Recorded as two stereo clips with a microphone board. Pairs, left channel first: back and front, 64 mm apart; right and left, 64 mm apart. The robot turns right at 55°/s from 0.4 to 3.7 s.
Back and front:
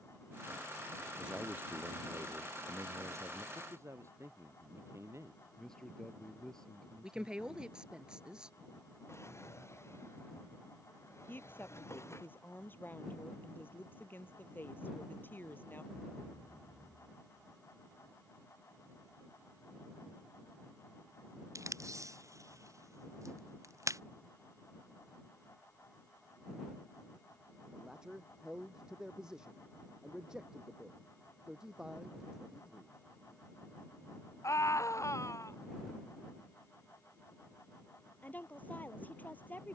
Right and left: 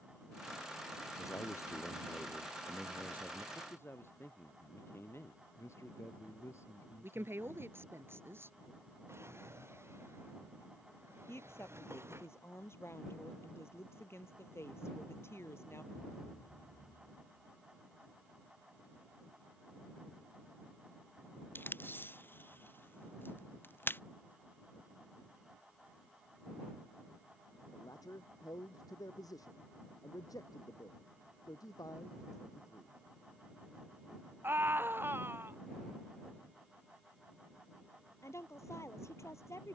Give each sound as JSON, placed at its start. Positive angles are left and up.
{"t": 1.2, "sound": "a man speaking", "azimuth_deg": -80}
{"t": 3.5, "sound": "a man speaking", "azimuth_deg": -50}
{"t": 5.6, "sound": "a man speaking", "azimuth_deg": -100}
{"t": 7.0, "sound": "a woman speaking", "azimuth_deg": 70}
{"t": 9.1, "sound": "a drawer", "azimuth_deg": 135}
{"t": 11.3, "sound": "a woman speaking", "azimuth_deg": -130}
{"t": 15.9, "sound": "a thud", "azimuth_deg": 135}
{"t": 21.6, "sound": "tape being pulled", "azimuth_deg": -35}
{"t": 27.7, "sound": "a man speaking", "azimuth_deg": -80}
{"t": 34.4, "sound": "a scream", "azimuth_deg": 145}
{"t": 38.2, "sound": "a woman speaking", "azimuth_deg": -120}